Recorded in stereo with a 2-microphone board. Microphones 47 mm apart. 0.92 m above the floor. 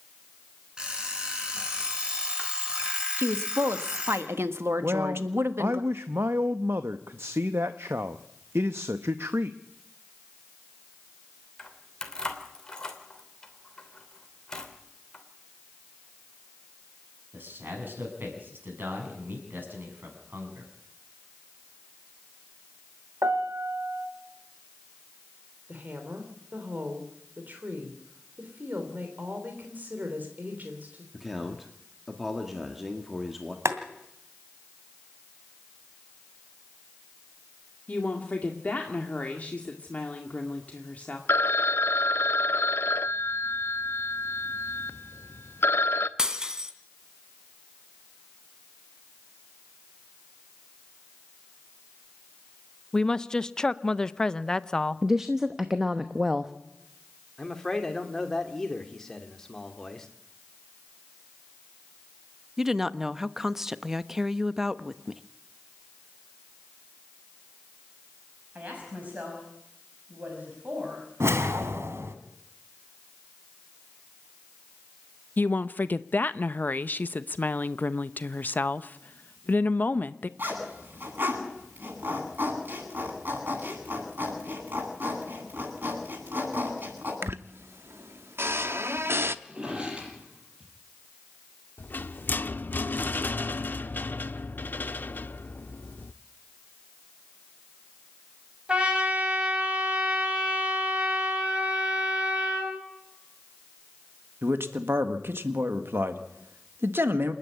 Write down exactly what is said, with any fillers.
He was full of spite against Lord well, George and would have been... I wish my old mother could see that child. It is such a treat. The saddest of fates is to die and meet destiny from hunger. The hammer, the hoe, the tree, the field may all be considered as agents to... The Count, apologizing for his what? You won't forget that in a hurry, she said, smiling grimly to herself. We must just truck Mother's present, that's all. Conditions of economic wealth. I'm afraid I don't know that either, he said in a small voice. You do not know how constantly I carry you about with me. I ask myself, what is it for? You won't forget that in a hurry, she said, smiling grimly to herself. But in a moment, they... To which the barber kitchen boy replied, "The gentleman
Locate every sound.
0.8 s an alarm clock: 20° right (ahead or behind), 5 m
3.2 s a woman speaking: 65° right (ahead or behind), 1.5 m
4.8 s a man speaking: 65° right (ahead or behind), 0.8 m
11.6 s keys jangling: 15° left (ahead or behind), 3 m
17.3 s a man speaking: 45° right (ahead or behind), 7 m
23.2 s a piano: 75° right (ahead or behind), 2.5 m
25.7 s a woman speaking: 40° right (ahead or behind), 3.5 m
31.1 s a man speaking: 5° right (ahead or behind), 1.9 m
33.6 s boiling: 75° right (ahead or behind), 2 m
37.9 s a woman speaking: 30° left (ahead or behind), 2 m
41.3 s a phone ringing: 55° left (ahead or behind), 0.7 m
46.2 s breaking glass: 15° right (ahead or behind), 1.4 m
52.9 s a woman speaking: 15° left (ahead or behind), 0.7 m
55.0 s a woman speaking: 10° right (ahead or behind), 0.9 m
57.4 s a man speaking: 10° left (ahead or behind), 2.5 m
62.6 s a woman speaking: 10° right (ahead or behind), 0.8 m
68.5 s a woman speaking: 35° right (ahead or behind), 5.5 m
71.2 s a whoosh: 70° right (ahead or behind), 1.9 m
75.4 s a woman speaking: 40° left (ahead or behind), 0.8 m
80.4 s a zipper: 50° right (ahead or behind), 9 m
87.2 s a squeak: 60° right (ahead or behind), 0.8 m
89.5 s a drawer: 20° right (ahead or behind), 7.5 m
91.8 s a rattle: 45° left (ahead or behind), 0.6 m
98.7 s a trumpet: 25° right (ahead or behind), 5.5 m
104.4 s a man speaking: 55° right (ahead or behind), 1.6 m